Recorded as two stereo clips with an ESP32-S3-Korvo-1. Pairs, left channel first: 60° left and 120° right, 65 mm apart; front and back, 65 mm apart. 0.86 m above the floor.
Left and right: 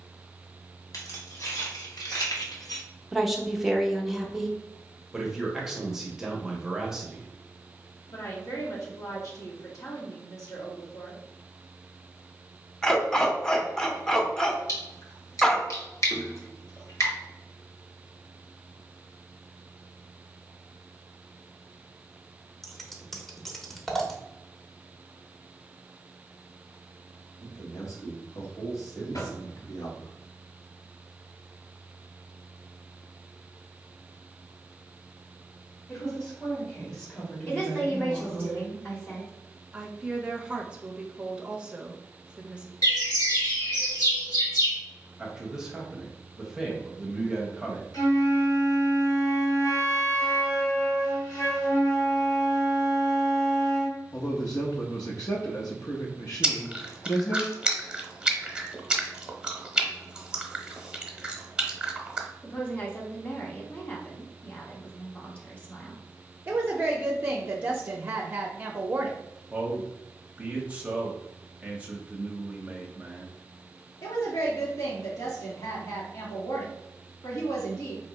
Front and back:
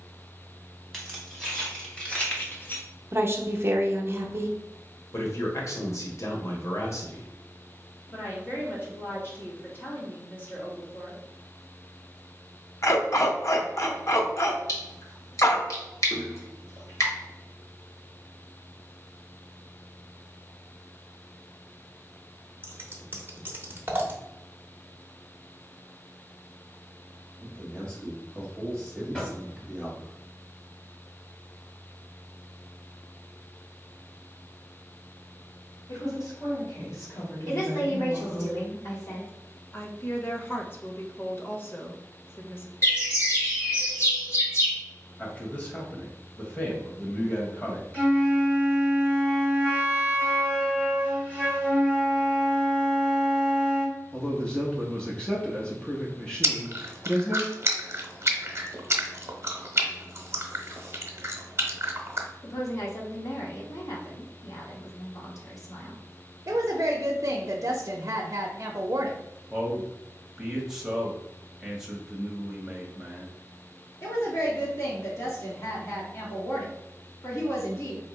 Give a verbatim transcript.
But I shall be very unhappy. But if your Excellency doubt my veracity... But I am very much obliged to you for telling me, Mister Oglethorpe. The whole city seemed to be up. It was a square case covered in... Is this Lady Rachel's doing? I said. I fear their hearts will be cold also, said Missus After this happening, the fame of the Mugan Kane Although the Zeppelin was accepted as a perfect machine, there's no... Supposing I suddenly marry, it might happen, he added with an involuntary smile. It was a very good thing that Dustin had had ample warning. Oh, be it so, answered the newly made man. It was a very good thing that Dustin had had ample warning, for he was indeed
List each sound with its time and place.
0.9 s keys jangling: 90° left, 1.5 m; by 2.8 s 50° left, 0.7 m
3.1 s a woman speaking: 160° left, 0.7 m
5.1 s a man speaking: 35° right, 0.9 m
8.1 s a woman speaking: 50° left, 1.5 m
12.8 s a dog barking: 15° right, 0.6 m
14.7 s a splash: 30° left, 1.3 m
16.1 s knocking: 10° right, 1.4 m
22.6 s scissors: 145° left, 0.7 m
27.4 s a man speaking: 80° left, 1.8 m
29.1 s knocking: 80° left, 1.9 m
35.9 s a woman speaking: 15° right, 1.8 m
37.5 s a woman speaking: straight ahead, 1.7 m
39.7 s a woman speaking: 45° right, 0.8 m
42.8 s a bird: 40° left, 1.3 m
45.2 s a man speaking: 45° right, 1.2 m
47.9 s a flute: 70° left, 2.0 m
54.1 s a man speaking: 75° left, 0.6 m
56.4 s chewing: 175° left, 0.8 m
62.4 s a woman speaking: straight ahead, 1.2 m
66.5 s a woman speaking: 165° right, 0.6 m
69.5 s a man speaking: 105° right, 0.9 m
74.0 s a woman speaking: 40° left, 1.9 m